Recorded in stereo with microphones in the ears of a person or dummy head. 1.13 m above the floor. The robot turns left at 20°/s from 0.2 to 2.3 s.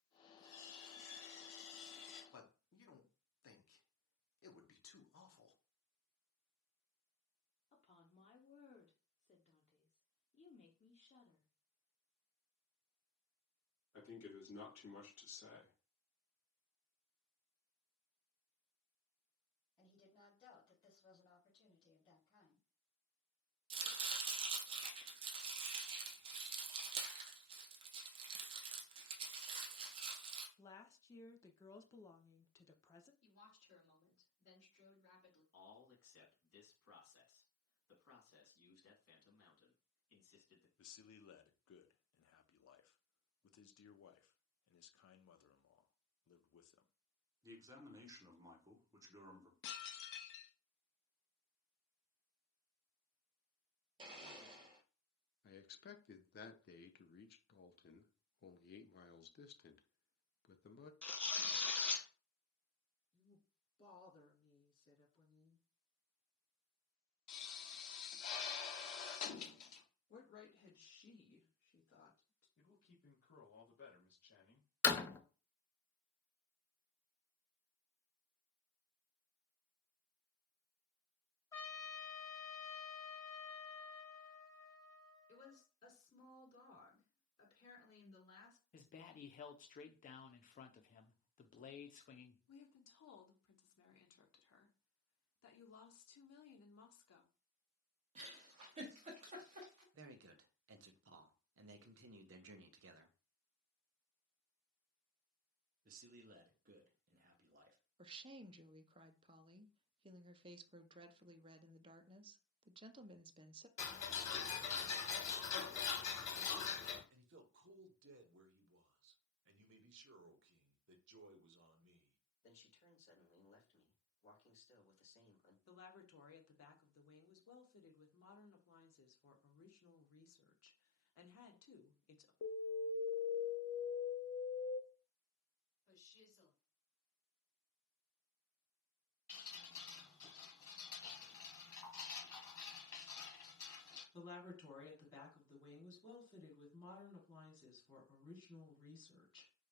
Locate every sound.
0.4 s cutlery clinking: 100° left, 1.9 m; by 2.2 s 65° left, 1.9 m
2.3 s a man speaking: 65° left (ahead or behind), 0.9 m
7.7 s a woman speaking: 35° left (ahead or behind), 0.7 m
13.9 s a man speaking: 70° left (ahead or behind), 2.0 m
19.8 s a woman speaking: 25° left (ahead or behind), 1.8 m
23.7 s chopping: 30° right (ahead or behind), 0.7 m
30.6 s a woman speaking: 15° left (ahead or behind), 0.6 m
33.2 s a woman speaking: 45° left (ahead or behind), 2.5 m
35.5 s a man speaking: 70° left (ahead or behind), 1.9 m
40.8 s a man speaking: 75° left (ahead or behind), 0.7 m
47.4 s a man speaking: 15° right (ahead or behind), 0.8 m
49.6 s dishes clattering: 60° left (ahead or behind), 0.6 m
54.0 s a blender: 25° right (ahead or behind), 0.6 m
55.4 s a man speaking: 40° left (ahead or behind), 0.6 m
61.0 s tearing paper: 5° left (ahead or behind), 0.5 m
63.1 s a woman speaking: 30° left (ahead or behind), 2.5 m
67.3 s a pop: 45° left (ahead or behind), 1.7 m
70.1 s a woman speaking: 50° left (ahead or behind), 1.2 m
72.6 s a man speaking: 50° left (ahead or behind), 1.4 m
74.8 s a door slam: 10° left (ahead or behind), 0.6 m
81.5 s a trumpet: 15° left (ahead or behind), 0.9 m
85.3 s a woman speaking: 35° left (ahead or behind), 3 m
88.7 s a man speaking: 40° left (ahead or behind), 0.7 m
92.5 s a woman speaking: 80° left, 0.9 m
98.2 s a giggle: 35° right (ahead or behind), 1.1 m
99.9 s a man speaking: 65° right (ahead or behind), 0.6 m
105.8 s a man speaking: 40° right (ahead or behind), 0.6 m
108.0 s a woman speaking: 30° right (ahead or behind), 0.5 m
113.8 s ticking: 40° left (ahead or behind), 3 m
117.1 s a man speaking: 65° right (ahead or behind), 0.9 m
122.4 s a man speaking: 35° left (ahead or behind), 2 m
125.7 s a woman speaking: 75° left (ahead or behind), 1.1 m
132.4 s an alarm: 70° left (ahead or behind), 0.7 m
135.9 s a woman speaking: 40° left (ahead or behind), 3 m
139.3 s dripping: 20° left (ahead or behind), 1.8 m
144.1 s a woman speaking: 25° left (ahead or behind), 1.9 m